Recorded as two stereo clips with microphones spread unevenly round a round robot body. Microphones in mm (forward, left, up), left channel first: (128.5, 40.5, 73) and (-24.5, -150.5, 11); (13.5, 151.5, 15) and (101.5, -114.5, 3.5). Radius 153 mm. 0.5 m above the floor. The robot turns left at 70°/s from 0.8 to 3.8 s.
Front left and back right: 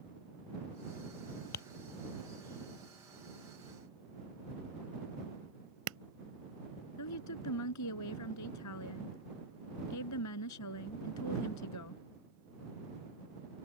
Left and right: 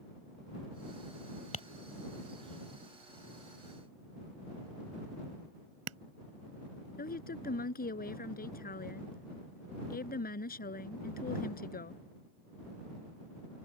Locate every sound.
1.5 s tapping: 45° left; by 6.0 s 115° right
7.0 s a woman speaking: 50° left